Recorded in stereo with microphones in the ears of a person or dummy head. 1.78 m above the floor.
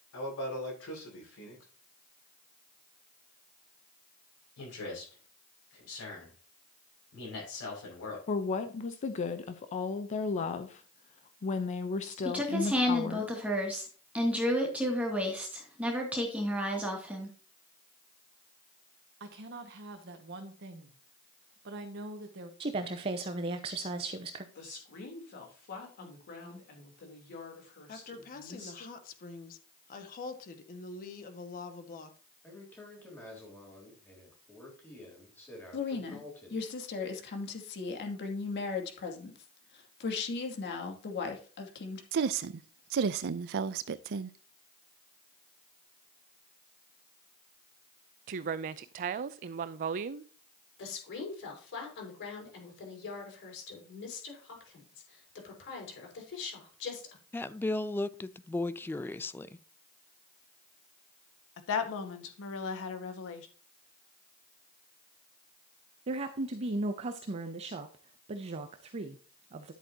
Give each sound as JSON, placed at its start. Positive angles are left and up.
{"t": 0.1, "sound": "a man speaking", "side_deg": 85, "distance_m": 7.5}
{"t": 4.6, "sound": "a man speaking", "side_deg": 85, "distance_m": 6.5}
{"t": 8.3, "sound": "a woman speaking", "side_deg": 35, "distance_m": 0.7}
{"t": 12.2, "sound": "a woman speaking", "side_deg": -10, "distance_m": 2.5}
{"t": 19.2, "sound": "a woman speaking", "side_deg": -65, "distance_m": 1.6}
{"t": 22.6, "sound": "a woman speaking", "side_deg": -25, "distance_m": 0.7}
{"t": 24.6, "sound": "a woman speaking", "side_deg": 50, "distance_m": 3.5}
{"t": 27.9, "sound": "a woman speaking", "side_deg": 45, "distance_m": 1.7}
{"t": 32.4, "sound": "a man speaking", "side_deg": 10, "distance_m": 4.0}
{"t": 35.7, "sound": "a woman speaking", "side_deg": 60, "distance_m": 2.5}
{"t": 42.1, "sound": "a woman speaking", "side_deg": -65, "distance_m": 0.5}
{"t": 48.3, "sound": "a woman speaking", "side_deg": -45, "distance_m": 0.5}
{"t": 50.8, "sound": "a woman speaking", "side_deg": 70, "distance_m": 5.5}
{"t": 57.3, "sound": "a woman speaking", "side_deg": 10, "distance_m": 0.5}
{"t": 61.6, "sound": "a woman speaking", "side_deg": 75, "distance_m": 1.6}
{"t": 66.1, "sound": "a woman speaking", "side_deg": -40, "distance_m": 0.7}